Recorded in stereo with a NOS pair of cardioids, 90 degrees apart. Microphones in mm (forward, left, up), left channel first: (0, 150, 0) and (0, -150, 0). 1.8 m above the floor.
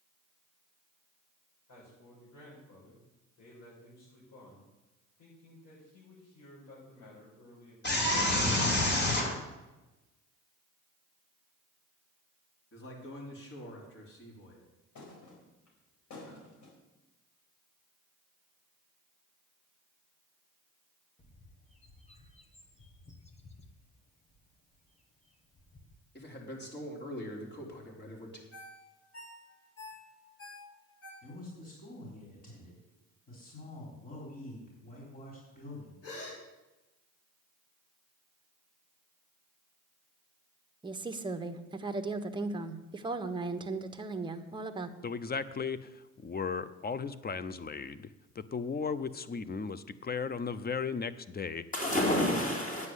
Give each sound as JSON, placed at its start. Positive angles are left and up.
{"t": 1.7, "sound": "a man speaking", "azimuth_deg": 65, "distance_m": 7.5}
{"t": 7.8, "sound": "a scream", "azimuth_deg": 35, "distance_m": 5.5}
{"t": 12.7, "sound": "a man speaking", "azimuth_deg": 45, "distance_m": 4.5}
{"t": 14.9, "sound": "a thud", "azimuth_deg": 70, "distance_m": 4.5}
{"t": 21.2, "sound": "a bird", "azimuth_deg": 20, "distance_m": 1.4}
{"t": 26.1, "sound": "a man speaking", "azimuth_deg": 35, "distance_m": 4.0}
{"t": 28.5, "sound": "a ringtone", "azimuth_deg": 50, "distance_m": 3.5}
{"t": 31.2, "sound": "a man speaking", "azimuth_deg": 30, "distance_m": 4.5}
{"t": 36.0, "sound": "a gasp", "azimuth_deg": 55, "distance_m": 8.0}
{"t": 40.8, "sound": "a woman speaking", "azimuth_deg": -15, "distance_m": 1.3}
{"t": 45.0, "sound": "a man speaking", "azimuth_deg": 30, "distance_m": 0.7}
{"t": 51.7, "sound": "a splash", "azimuth_deg": 25, "distance_m": 3.0}